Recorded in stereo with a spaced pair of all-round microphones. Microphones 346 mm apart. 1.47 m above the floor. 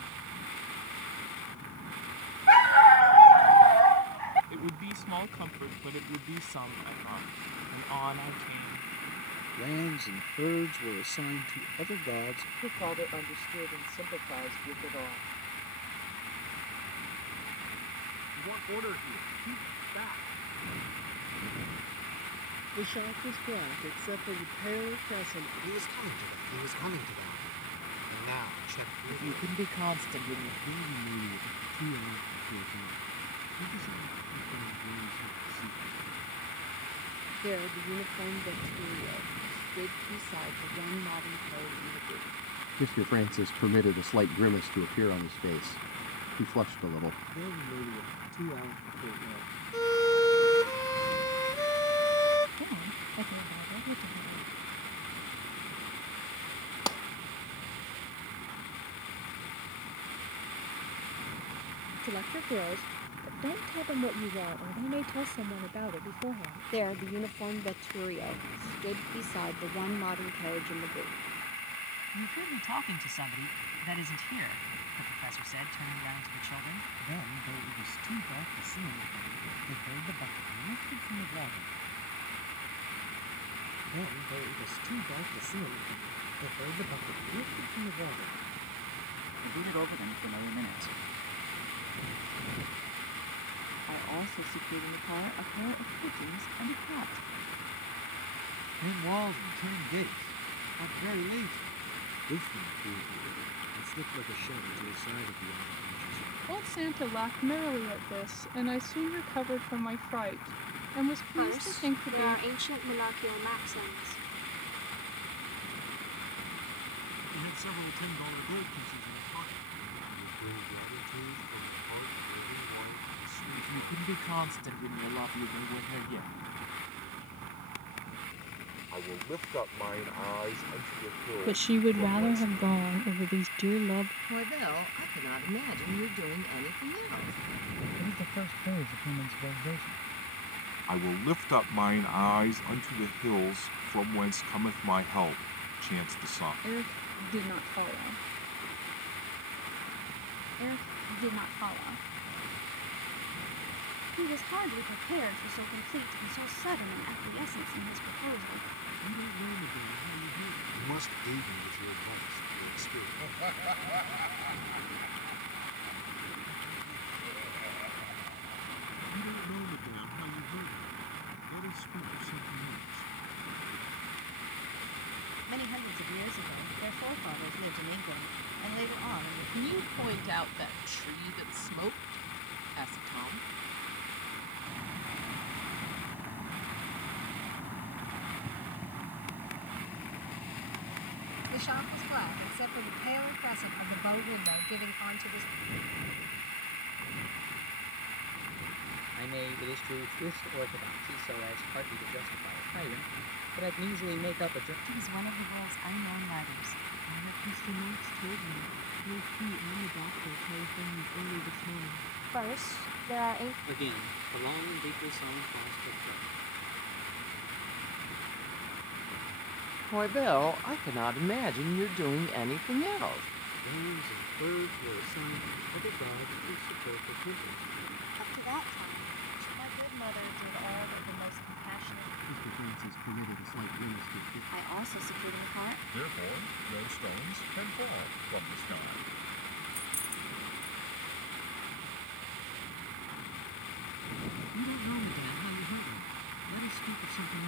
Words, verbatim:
It would be small comfort, but it would be some, I thought, and on I came. Lands and herds were assigned to other gods. Her father understood and sympathized with it all. You want order here. Keep back. The shack was black, except for the pale crescent. He was coming to them. He was coming to them. And now, check with If you can be constant with your baby mood, too long to account. He decided to keep them in dreams of the secret. There, the uniformed bacteria stood beside the one nodding toe in the group. Mister Francis permitted a slight grimace to appear on his face. He flushed a little. Then maybe two hours before now. Select your girls, but don't tell them what you want, or they may tell someone about it beforehand. There, the uniformed Vetturio stood beside the one modern carriage in the booth. You heard me talking to somebody that isn't here, the professor said, turning around to the children. Then, though it was too dark to see anybody, they heard the bucket lifted from the water. Then, though it was too dark to see anything, they heard the bucket lifted from the water. We booted over them for another minute. I also secured in the car a pair of pigeons and a cat. Ten walls and ten gates. Not very lazy. This one appeared a little and slipped like a shadow to the side of the other branches. Old Santa laughed merrily at this, and I soon recovered from my fright, and was pleased First, to think that there are ancient monarchical maxims. He had several ten dollar gold pieces in his pocket. If you can be constant in your love, you will win her yet. I will lift up mine eyes unto the hill. But she would rather have gone over these dear loved. Why, Bill, I cannot imagine you doing anything else. It is the first phase of human civilization. I will lift up mine eyes unto the hills, from whence cometh my help, chants the song. Eric did not follow. Eric did not follow. He was hardly prepared for so complete and so sudden an acquiescence in his proposal. You don't know me, Bill. How are you here? You must aid me with your advice, your experience. You don't know me, Bill. How you heard it. Let us speak of something else. Many hundreds of years ago, their forefathers lived in England, and later on... Can you point out that tree that smoked? asked Tom. The shop was black, except for the pale crescent of the bow window giving onto the... I may, it is true, twist orthodoxy so as partly to justify a tyrant, but I can easily make up a... He was one of the world's unknown writers. And what Mister March told me, both he and the doctor telephoned me early this morning. First, there are eight... Again, a long and deeply solemn pause took place. Why, Bill, I cannot imagine you're doing anything else. Lands and birds were assigned to other gods to support the people. Up to that time, my good mother did all that the most compassionate... Mister Francis permitted a slight grimace to appear. I also secured in the car. Therefore, no stones can fall from the sky. You don't know me, Dan. How you heard me? Let us speak of something else.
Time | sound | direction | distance
2.5 | a dog barking | 55° right (ahead or behind) | ?
4.5 | a woman speaking | 60° right (ahead or behind) | ?
9.6 | a man speaking | 30° left (ahead or behind) | ?
12.6 | a woman speaking | 15° left (ahead or behind) | ?
18.4 | a man speaking | 45° right (ahead or behind) | ?
22.8 | a woman speaking | 20° right (ahead or behind) | ?
25.6 | a man speaking | 55° right (ahead or behind) | ?
29.1 | a woman speaking | 25° right (ahead or behind) | ?
30.6 | a man speaking | 60° left (ahead or behind) | ?
37.4 | a woman speaking | 25° right (ahead or behind) | ?
42.8 | a man speaking | 80° left | ?
47.3 | a man speaking | 35° left (ahead or behind) | ?
49.7 | a violin | 10° left (ahead or behind) | ?
52.6 | a woman speaking | 70° right (ahead or behind) | ?
56.9 | a clap | 10° left (ahead or behind) | ?
62.0 | a woman speaking | 25° right (ahead or behind) | ?
66.7 | a woman speaking | 15° left (ahead or behind) | ?
72.1 | a man speaking | 70° left (ahead or behind) | ?
77.0 | a man speaking | 25° left (ahead or behind) | ?
83.9 | a man speaking | 40° right (ahead or behind) | ?
89.4 | a man speaking | 75° right (ahead or behind) | ?
93.9 | a woman speaking | 85° left | ?
98.8 | a man speaking | 80° right | ?
102.3 | a man speaking | 30° left (ahead or behind) | ?
106.5 | a woman speaking | centre (ahead or behind) | ?
111.4 | a woman speaking | 50° right (ahead or behind) | ?
117.3 | a man speaking | 85° left | ?
120.1 | a man speaking | 85° left | ?
123.5 | a woman speaking | 80° left | ?
128.9 | a man speaking | 10° left (ahead or behind) | ?
131.5 | a woman speaking | 20° right (ahead or behind) | ?
134.3 | a woman speaking | 40° right (ahead or behind) | ?
138.0 | a man speaking | 30° left (ahead or behind) | ?
140.9 | a man speaking | 65° left (ahead or behind) | ?
146.6 | a woman speaking | 30° right (ahead or behind) | ?
150.6 | a woman speaking | 70° right (ahead or behind) | ?
154.2 | a woman speaking | 65° right (ahead or behind) | ?
159.0 | a man speaking | 65° left (ahead or behind) | ?
160.7 | a man speaking | 85° left | ?
163.2 | laughter | 25° right (ahead or behind) | ?
169.1 | a man speaking | 65° left (ahead or behind) | ?
175.5 | a woman speaking | 65° right (ahead or behind) | ?
179.5 | a woman speaking | 75° right (ahead or behind) | ?
184.7 | a hiss | 5° right (ahead or behind) | ?
191.5 | a woman speaking | 50° right (ahead or behind) | ?
194.4 | a bicycle bell | 25° right (ahead or behind) | ?
199.2 | a man speaking | 30° right (ahead or behind) | ?
204.8 | a woman speaking | 70° right (ahead or behind) | ?
207.4 | a woman speaking | 20° left (ahead or behind) | ?
212.3 | a woman speaking | 10° right (ahead or behind) | ?
213.7 | a man speaking | 55° left (ahead or behind) | ?
219.9 | a woman speaking | 5° left (ahead or behind) | ?
223.6 | a man speaking | 55° left (ahead or behind) | ?
228.2 | a woman speaking | 80° left | ?
229.6 | a woman speaking | 85° left | ?
232.3 | a man speaking | 90° left | ?
234.5 | a woman speaking | 65° right (ahead or behind) | ?
235.9 | a man speaking | 40° left (ahead or behind) | ?
239.6 | keys jangling | 5° right (ahead or behind) | ?
244.5 | a man speaking | 80° left | ?